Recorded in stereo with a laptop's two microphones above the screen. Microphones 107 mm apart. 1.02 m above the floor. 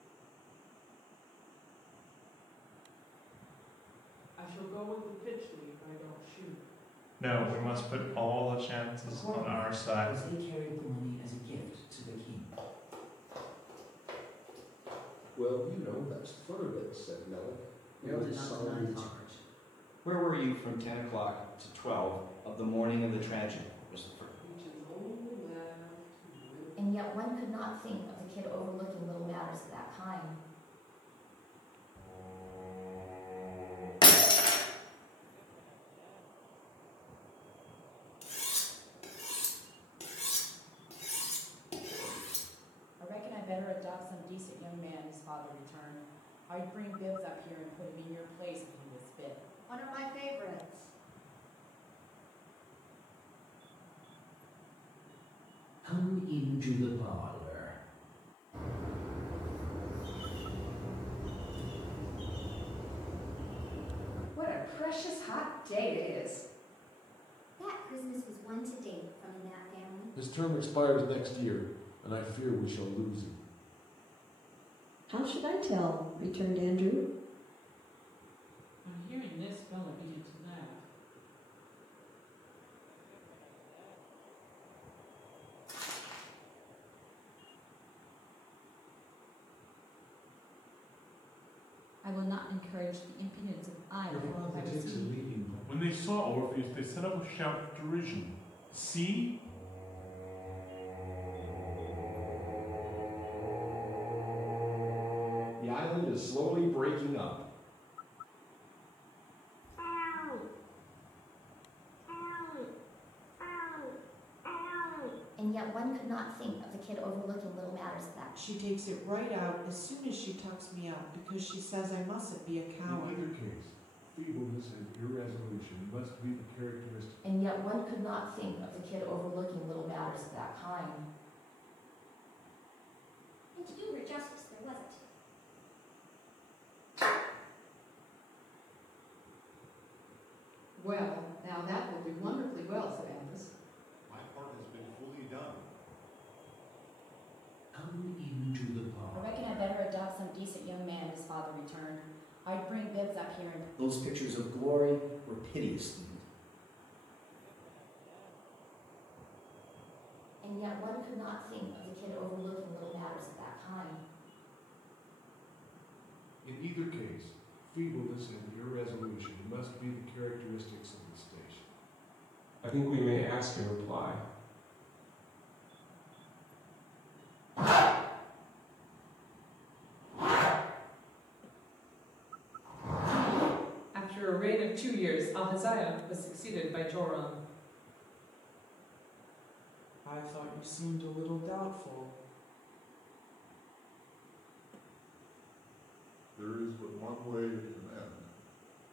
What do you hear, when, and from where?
4.4 s a woman speaking: 45° left (ahead or behind), 1.0 m; by 8.2 s 75° right (ahead or behind), 3 m
7.2 s a man speaking: centre (ahead or behind), 0.5 m
9.1 s a man speaking: 30° left (ahead or behind), 2.0 m
12.5 s running footsteps: 15° right (ahead or behind), 1.5 m; by 15.3 s 60° right (ahead or behind), 2 m
15.4 s a man speaking: 15° left (ahead or behind), 1.6 m
18.0 s a man speaking: 60° right (ahead or behind), 1.6 m
20.1 s a man speaking: 70° left (ahead or behind), 0.7 m
24.3 s a woman speaking: 10° right (ahead or behind), 0.8 m
26.8 s a woman speaking: 10° right (ahead or behind), 0.6 m
31.9 s singing: 45° right (ahead or behind), 1.0 m
34.0 s breaking glass: 45° left (ahead or behind), 0.6 m
38.2 s cutlery clinking: 85° left, 0.6 m
43.0 s a woman speaking: 25° right (ahead or behind), 0.5 m
49.7 s a woman speaking: 10° left (ahead or behind), 1.7 m
55.8 s a man speaking: 60° right (ahead or behind), 1.4 m
58.5 s a bird: 55° right (ahead or behind), 1.8 m
64.4 s a woman speaking: 45° left (ahead or behind), 1.2 m
67.6 s a woman speaking: centre (ahead or behind), 0.9 m
70.2 s a man speaking: 50° left (ahead or behind), 0.6 m
75.1 s a woman speaking: 55° right (ahead or behind), 0.7 m
78.8 s a woman speaking: 80° right, 1.2 m
85.7 s crumpling: 35° left (ahead or behind), 0.8 m
92.0 s a woman speaking: 30° right (ahead or behind), 0.5 m
94.1 s a man speaking: 35° left (ahead or behind), 0.8 m
95.7 s a man speaking: 15° left (ahead or behind), 0.5 m
99.5 s singing: 35° right (ahead or behind), 1.8 m
105.6 s a man speaking: 5° right (ahead or behind), 0.7 m
109.6 s a cat meowing: 25° left (ahead or behind), 0.6 m
115.4 s a woman speaking: 5° right (ahead or behind), 0.5 m
118.4 s a woman speaking: 75° right (ahead or behind), 0.6 m
122.8 s a man speaking: 55° right (ahead or behind), 1.9 m
127.2 s a woman speaking: 15° right (ahead or behind), 1.0 m
133.6 s a woman speaking: 70° left (ahead or behind), 1.2 m
137.0 s a clap: 35° right (ahead or behind), 1.7 m
140.8 s a woman speaking: 30° right (ahead or behind), 0.7 m
144.1 s a man speaking: 25° right (ahead or behind), 1.0 m
147.7 s a man speaking: 10° right (ahead or behind), 0.8 m
149.1 s a woman speaking: 45° right (ahead or behind), 0.8 m
153.8 s a man speaking: 65° right (ahead or behind), 0.7 m
160.4 s a woman speaking: 60° right (ahead or behind), 1.1 m
166.4 s a man speaking: 60° left (ahead or behind), 0.7 m
172.6 s a man speaking: 70° right (ahead or behind), 1.2 m
177.6 s a zipper: 65° right (ahead or behind), 1.7 m
183.9 s a woman speaking: 5° right (ahead or behind), 1.2 m
190.1 s a woman speaking: 70° left (ahead or behind), 0.6 m
196.4 s a man speaking: 35° right (ahead or behind), 0.7 m